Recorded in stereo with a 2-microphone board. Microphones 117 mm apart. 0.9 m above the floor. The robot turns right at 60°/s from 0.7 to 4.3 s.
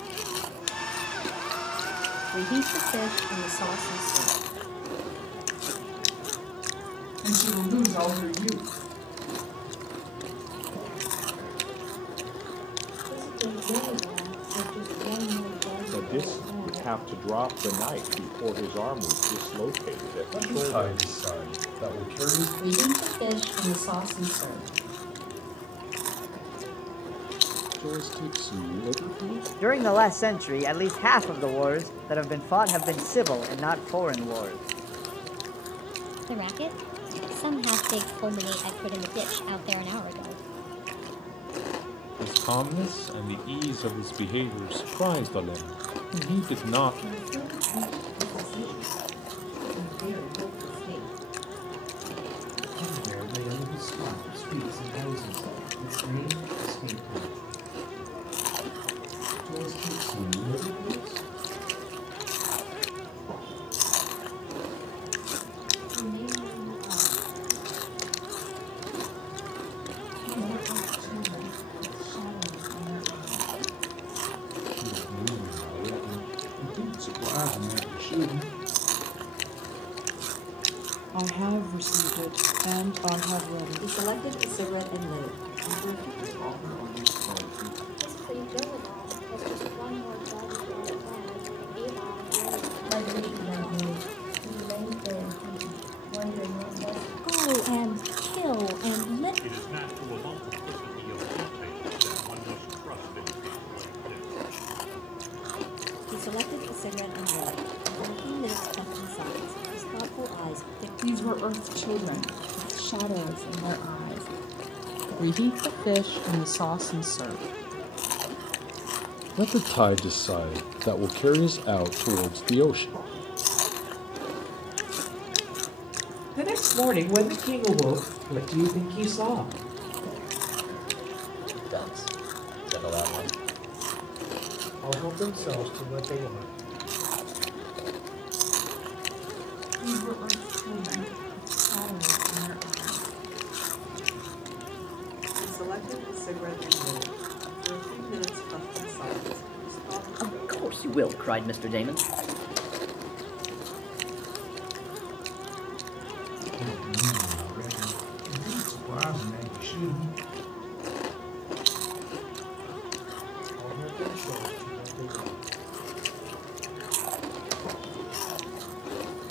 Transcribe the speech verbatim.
Reheat the fish in the sauce and salt. And she will lose all her youth. But this would have to drop the night before his arm was dislocated at the shoulder. Let me tie this side. That will carry. Reheat the fish in the sauce and serve. During the last century, at least half of the wars that have been fought have been civil and not foreign wars. The racket? Some half-baked fulminate I put in the ditch out there an hour ago. His calmness and the ease of his behavior surprised Alem, and he did not. I have received it, and I have read it. He selected a cigarette and lit it. This pretty good with all. There's just one more job to go to plan. Go and kill and live. It is natural a multiplicity of dictators that one must trust in a case like this. He selected a cigarette and lit it. He lit its puffy sides. Eyes. These were Earth children, with shadows in their eyes. Reheat the fish in the sauce and serve. Let the tide decide that will carry us out towards the ocean. The next morning, when the king awoke, what do you think he saw? Ducks. Settle that one. All help themselves to what they want. These were Earth's children, with shadows in their eyes. He selected a cigarette and lit it. For a few minutes, puffed in silence. Of course you will, cried Mister Damon.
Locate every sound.
2.3 s a woman speaking: 20° right, 1.3 m; by 4.4 s 100° left, 1.3 m
7.2 s a woman speaking: 45° right (ahead or behind), 7 m
13.1 s a woman speaking: 65° right (ahead or behind), 3.5 m
15.9 s a man speaking: 15° right (ahead or behind), 0.9 m
20.3 s a man speaking: 5° right (ahead or behind), 5.5 m
22.6 s a woman speaking: 45° right (ahead or behind), 4.5 m
27.8 s a man speaking: 40° right (ahead or behind), 1.5 m
29.6 s a man speaking: 20° left (ahead or behind), 0.7 m
36.3 s a woman speaking: 50° right (ahead or behind), 0.6 m
42.2 s a man speaking: 50° left (ahead or behind), 0.9 m
47.0 s a woman speaking: 45° right (ahead or behind), 9.5 m
52.8 s a man speaking: 30° right (ahead or behind), 6.5 m
59.5 s a man speaking: centre (ahead or behind), 6 m
65.9 s a woman speaking: 35° right (ahead or behind), 7.5 m
70.3 s a woman speaking: 40° right (ahead or behind), 7.5 m
74.8 s a man speaking: 50° right (ahead or behind), 1.7 m
81.1 s a woman speaking: 60° right (ahead or behind), 1.1 m
83.8 s a woman speaking: 40° left (ahead or behind), 2.5 m
86.2 s a man speaking: 25° right (ahead or behind), 8.5 m
88.0 s a woman speaking: centre (ahead or behind), 4 m
92.9 s a woman speaking: 5° right (ahead or behind), 5 m
97.2 s a woman speaking: 45° left (ahead or behind), 1.3 m
99.4 s a man speaking: 20° right (ahead or behind), 2.5 m
106.1 s a woman speaking: 55° left (ahead or behind), 1.5 m
111.0 s a woman speaking: 45° left (ahead or behind), 1.6 m
115.2 s a woman speaking: 35° left (ahead or behind), 1.0 m
119.4 s a man speaking: 45° left (ahead or behind), 0.7 m
126.4 s a woman speaking: 10° right (ahead or behind), 3.5 m
131.7 s a man speaking: 35° left (ahead or behind), 4 m
134.8 s a man speaking: 10° right (ahead or behind), 2.5 m
139.8 s a woman speaking: 20° right (ahead or behind), 6 m
145.4 s a woman speaking: 15° right (ahead or behind), 3 m
150.2 s a man speaking: 15° left (ahead or behind), 1.3 m
156.6 s a man speaking: 10° left (ahead or behind), 5 m
163.6 s a man speaking: 60° right (ahead or behind), 3 m